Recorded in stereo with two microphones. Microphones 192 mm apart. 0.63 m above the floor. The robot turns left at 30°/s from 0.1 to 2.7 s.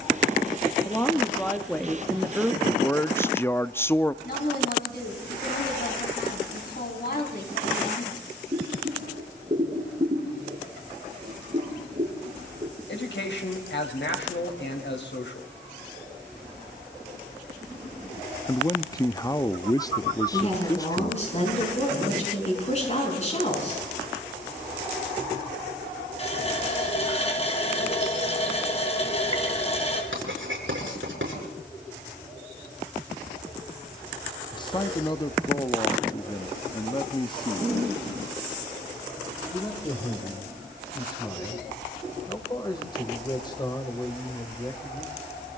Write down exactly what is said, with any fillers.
Along the driveway in the early birds jarred sorely. Not knowing what to do, he could only let her down and call wildly for her mother. Education as national and as social. And when King Hao wished that it was he had a long, slender fork which could be pushed out of the shelves. Cite another prologue to him, and let me see. Get up to heaven, and time. How far is it to the Red Star the way you have directed me?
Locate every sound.
0.8 s a woman speaking: 15° left (ahead or behind), 1.0 m; by 2.5 s 5° right (ahead or behind), 1.0 m
2.6 s a man speaking: 15° left (ahead or behind), 0.5 m; by 4.1 s 10° left (ahead or behind), 0.5 m
4.2 s a woman speaking: 50° left (ahead or behind), 5 m
8.5 s boiling: 30° right (ahead or behind), 8.5 m
12.9 s a man speaking: 70° left (ahead or behind), 3.5 m
18.5 s a man speaking: 20° left (ahead or behind), 0.6 m
20.3 s a woman speaking: 35° left (ahead or behind), 8 m
26.2 s a running tap: 30° left (ahead or behind), 3 m
30.1 s writing: 80° right, 7 m
34.5 s a man speaking: 25° left (ahead or behind), 0.7 m
39.5 s a man speaking: 20° left (ahead or behind), 2.5 m